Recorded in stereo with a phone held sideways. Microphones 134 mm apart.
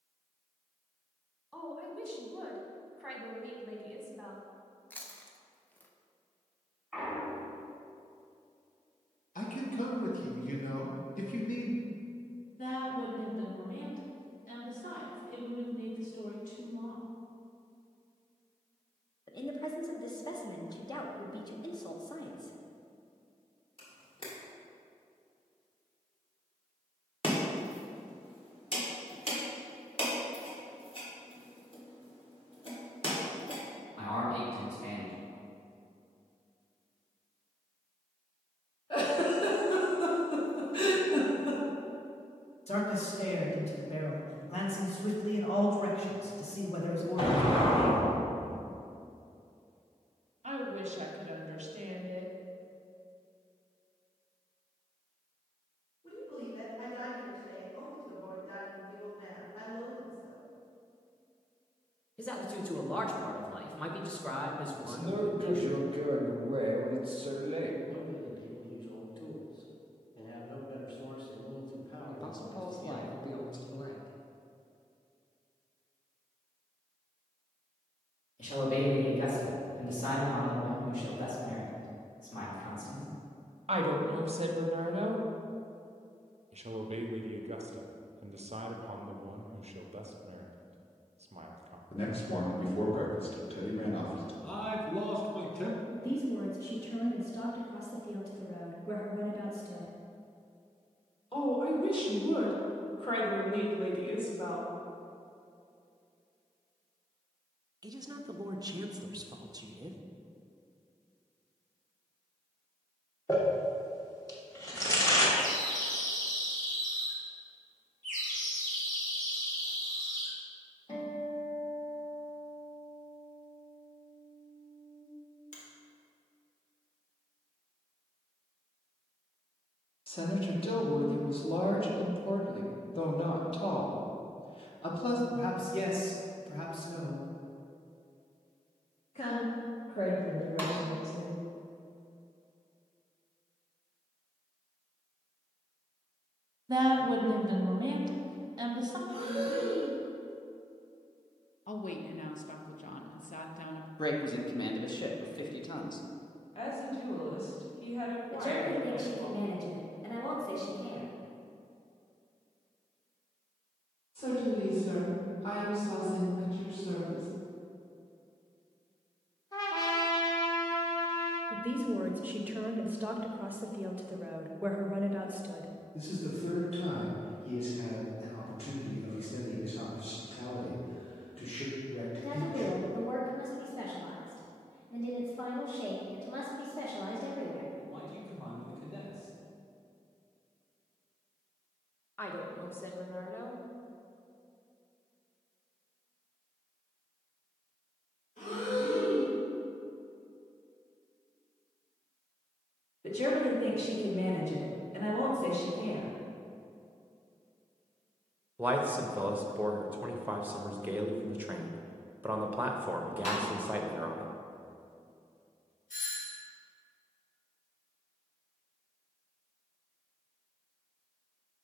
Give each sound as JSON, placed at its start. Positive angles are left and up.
{"t": 1.5, "sound": "a woman speaking", "side_deg": 0, "distance_m": 1.0}
{"t": 4.9, "sound": "chewing", "side_deg": 15, "distance_m": 0.5}
{"t": 6.9, "sound": "a clunk", "side_deg": 0, "distance_m": 1.3}
{"t": 9.3, "sound": "a man speaking", "side_deg": 80, "distance_m": 1.0}
{"t": 12.6, "sound": "a woman speaking", "side_deg": 85, "distance_m": 1.9}
{"t": 19.3, "sound": "a woman speaking", "side_deg": 30, "distance_m": 0.6}
{"t": 23.8, "sound": "a camera shutter", "side_deg": 45, "distance_m": 1.9}
{"t": 27.2, "sound": "chopping", "side_deg": 40, "distance_m": 1.4}
{"t": 34.0, "sound": "a man speaking", "side_deg": 60, "distance_m": 2.0}
{"t": 38.9, "sound": "a giggle", "side_deg": 40, "distance_m": 1.0}
{"t": 42.7, "sound": "a man speaking", "side_deg": 55, "distance_m": 1.4}
{"t": 47.2, "sound": "an explosion", "side_deg": 40, "distance_m": 1.6}
{"t": 50.4, "sound": "a woman speaking", "side_deg": -60, "distance_m": 0.8}
{"t": 56.0, "sound": "a woman speaking", "side_deg": 45, "distance_m": 2.0}
{"t": 62.2, "sound": "a man speaking", "side_deg": 10, "distance_m": 0.8}
{"t": 64.8, "sound": "a man speaking", "side_deg": -45, "distance_m": 0.7}
{"t": 67.9, "sound": "a man speaking", "side_deg": 35, "distance_m": 1.2}
{"t": 72.1, "sound": "a man speaking", "side_deg": 30, "distance_m": 0.6}
{"t": 78.4, "sound": "a man speaking", "side_deg": 65, "distance_m": 2.0}
{"t": 83.7, "sound": "a woman speaking", "side_deg": -50, "distance_m": 0.7}
{"t": 86.5, "sound": "a man speaking", "side_deg": -55, "distance_m": 0.6}
{"t": 91.9, "sound": "a man speaking", "side_deg": 45, "distance_m": 1.2}
{"t": 94.4, "sound": "a man speaking", "side_deg": 15, "distance_m": 1.4}
{"t": 95.9, "sound": "a woman speaking", "side_deg": 25, "distance_m": 2.0}
{"t": 101.3, "sound": "a woman speaking", "side_deg": 40, "distance_m": 1.6}
{"t": 107.8, "sound": "a woman speaking", "side_deg": -30, "distance_m": 0.5}
{"t": 113.3, "sound": "crumpling", "side_deg": 25, "distance_m": 1.0}
{"t": 115.3, "sound": "a bird", "side_deg": 80, "distance_m": 1.5}
{"t": 120.9, "sound": "a guitar", "side_deg": 40, "distance_m": 1.5}
{"t": 125.5, "sound": "a finger snap", "side_deg": 70, "distance_m": 1.3}
{"t": 130.1, "sound": "a woman speaking", "side_deg": 45, "distance_m": 0.9}
{"t": 135.3, "sound": "a man speaking", "side_deg": 40, "distance_m": 1.5}
{"t": 139.2, "sound": "a woman speaking", "side_deg": 50, "distance_m": 1.0}
{"t": 140.6, "sound": "a snare drum", "side_deg": 15, "distance_m": 1.1}
{"t": 146.7, "sound": "a woman speaking", "side_deg": -30, "distance_m": 0.8}
{"t": 149.1, "sound": "breathing", "side_deg": -45, "distance_m": 0.7}
{"t": 151.7, "sound": "a woman speaking", "side_deg": 70, "distance_m": 0.5}
{"t": 154.0, "sound": "a man speaking", "side_deg": 35, "distance_m": 0.6}
{"t": 156.6, "sound": "a woman speaking", "side_deg": 50, "distance_m": 1.2}
{"t": 158.3, "sound": "a woman speaking", "side_deg": 30, "distance_m": 1.5}
{"t": 164.2, "sound": "a woman speaking", "side_deg": 45, "distance_m": 2.0}
{"t": 169.5, "sound": "a trumpet", "side_deg": 30, "distance_m": 0.8}
{"t": 171.5, "sound": "a woman speaking", "side_deg": -10, "distance_m": 0.7}
{"t": 175.9, "sound": "a man speaking", "side_deg": 50, "distance_m": 1.4}
{"t": 182.2, "sound": "a woman speaking", "side_deg": 30, "distance_m": 0.8}
{"t": 187.8, "sound": "a man speaking", "side_deg": 50, "distance_m": 2.0}
{"t": 192.2, "sound": "a woman speaking", "side_deg": 15, "distance_m": 0.8}
{"t": 198.4, "sound": "breathing", "side_deg": 75, "distance_m": 2.0}
{"t": 203.0, "sound": "a woman speaking", "side_deg": 60, "distance_m": 1.4}
{"t": 208.6, "sound": "a man speaking", "side_deg": -15, "distance_m": 0.6}
{"t": 213.2, "sound": "a snare drum", "side_deg": 55, "distance_m": 2.0}
{"t": 215.9, "sound": "a doorbell", "side_deg": 70, "distance_m": 1.7}